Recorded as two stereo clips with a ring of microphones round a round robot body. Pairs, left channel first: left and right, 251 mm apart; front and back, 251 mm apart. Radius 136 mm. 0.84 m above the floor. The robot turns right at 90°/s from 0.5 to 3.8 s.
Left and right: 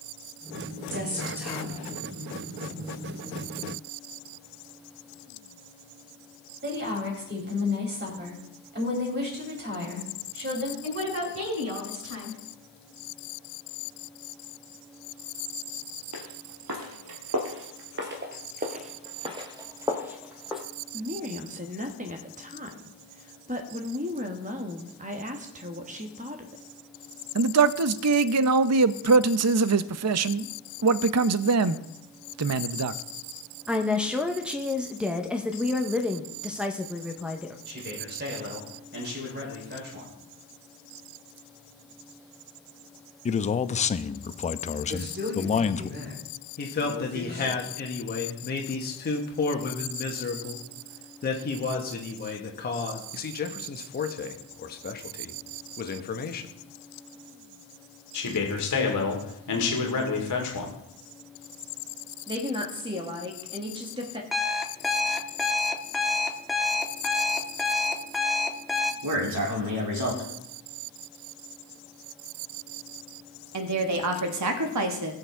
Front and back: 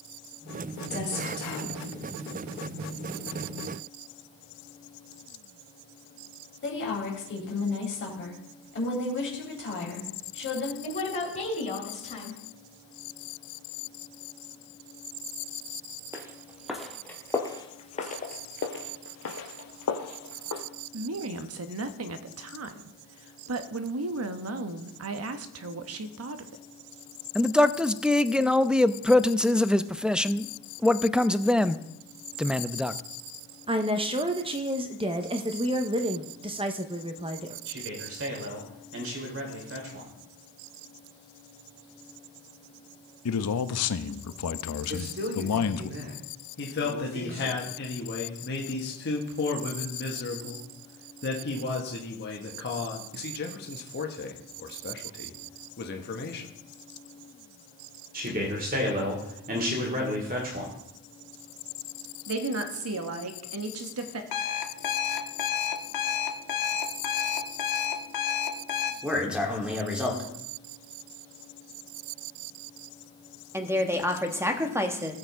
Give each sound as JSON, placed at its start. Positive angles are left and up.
{"t": 0.9, "sound": "a woman speaking", "azimuth_deg": -50, "distance_m": 4.5}
{"t": 6.6, "sound": "a woman speaking", "azimuth_deg": -45, "distance_m": 4.0}
{"t": 10.8, "sound": "a woman speaking", "azimuth_deg": -65, "distance_m": 5.0}
{"t": 16.1, "sound": "footsteps", "azimuth_deg": -100, "distance_m": 1.8}
{"t": 20.9, "sound": "a woman speaking", "azimuth_deg": -155, "distance_m": 0.9}
{"t": 27.4, "sound": "a man speaking", "azimuth_deg": -95, "distance_m": 0.5}
{"t": 33.7, "sound": "a woman speaking", "azimuth_deg": -170, "distance_m": 0.8}
{"t": 37.6, "sound": "a man speaking", "azimuth_deg": -145, "distance_m": 3.5}
{"t": 43.2, "sound": "a man speaking", "azimuth_deg": 30, "distance_m": 0.7}
{"t": 44.9, "sound": "a man speaking", "azimuth_deg": -145, "distance_m": 3.0}
{"t": 46.6, "sound": "a man speaking", "azimuth_deg": 45, "distance_m": 1.4}
{"t": 53.1, "sound": "a man speaking", "azimuth_deg": 45, "distance_m": 1.2}
{"t": 58.1, "sound": "a man speaking", "azimuth_deg": 120, "distance_m": 2.5}
{"t": 62.3, "sound": "a woman speaking", "azimuth_deg": -160, "distance_m": 1.3}
{"t": 64.3, "sound": "an alarm clock", "azimuth_deg": 0, "distance_m": 0.9}
{"t": 69.0, "sound": "a man speaking", "azimuth_deg": -95, "distance_m": 3.0}
{"t": 73.5, "sound": "a woman speaking", "azimuth_deg": -100, "distance_m": 1.4}